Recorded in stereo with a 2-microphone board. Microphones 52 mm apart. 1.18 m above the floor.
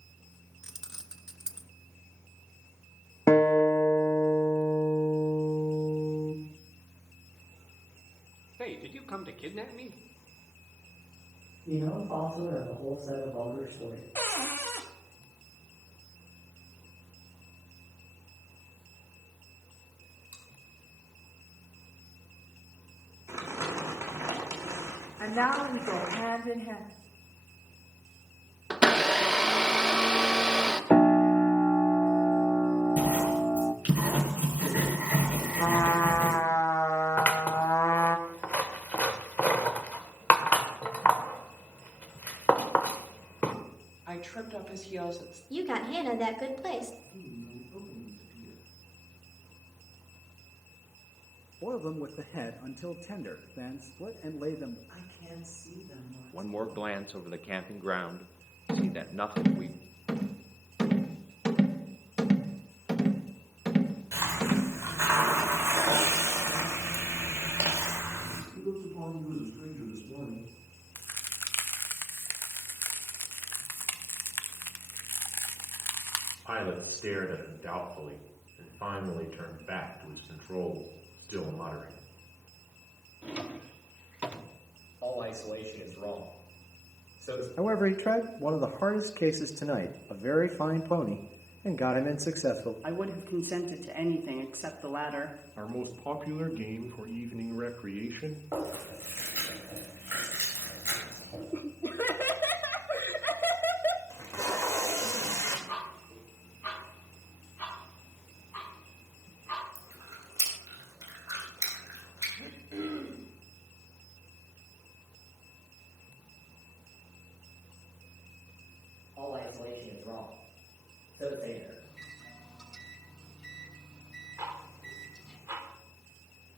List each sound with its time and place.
0.6 s keys jangling: 10° right (ahead or behind), 0.7 m
3.3 s a guitar: 55° left (ahead or behind), 0.6 m
8.6 s a man speaking: 20° left (ahead or behind), 1.0 m
11.7 s a man speaking: 70° right (ahead or behind), 7.5 m
14.2 s a cupboard door: 45° left (ahead or behind), 1.2 m
20.3 s chewing: 30° right (ahead or behind), 2.5 m
23.3 s crumpling: 70° right (ahead or behind), 2.5 m
25.2 s a woman speaking: 40° left (ahead or behind), 1.6 m
28.7 s a blender: 15° right (ahead or behind), 0.7 m
30.9 s a piano: 25° left (ahead or behind), 0.6 m
33.0 s writing: 30° right (ahead or behind), 5 m
35.6 s a trumpet: 60° left (ahead or behind), 0.7 m
37.2 s scissors: 30° left (ahead or behind), 1.0 m
44.1 s a woman speaking: 15° right (ahead or behind), 3 m
45.5 s a woman speaking: 10° left (ahead or behind), 1.7 m
47.0 s a man speaking: 40° right (ahead or behind), 5.5 m
51.6 s a man speaking: 50° left (ahead or behind), 0.6 m
54.9 s a woman speaking: 65° right (ahead or behind), 7.5 m
56.3 s a man speaking: 20° left (ahead or behind), 0.5 m
58.7 s a rattle: 15° left (ahead or behind), 0.9 m
64.1 s a hiss: 55° right (ahead or behind), 2.5 m
68.5 s a man speaking: 85° right, 6.5 m
71.0 s a crack: 45° left (ahead or behind), 0.5 m
76.5 s a man speaking: 35° right (ahead or behind), 3 m
83.2 s a drawer: 25° right (ahead or behind), 0.9 m
85.0 s a man speaking: 80° left, 2.5 m
87.6 s a man speaking: 60° left (ahead or behind), 0.8 m
92.8 s a man speaking: 40° right (ahead or behind), 1.1 m
95.6 s a man speaking: 30° right (ahead or behind), 1.0 m
98.5 s chewing: 55° right (ahead or behind), 7.5 m
101.5 s laughter: 40° left (ahead or behind), 0.7 m
104.1 s tape being pulled: 70° left (ahead or behind), 2 m
105.7 s ticking: 30° left (ahead or behind), 4.5 m
109.8 s chewing: 70° right (ahead or behind), 4 m
112.4 s throat clearing: 65° right (ahead or behind), 2.0 m
119.2 s a man speaking: 50° right (ahead or behind), 5 m
121.8 s a microwave: 5° left (ahead or behind), 6 m
124.4 s ticking: 60° right (ahead or behind), 1.6 m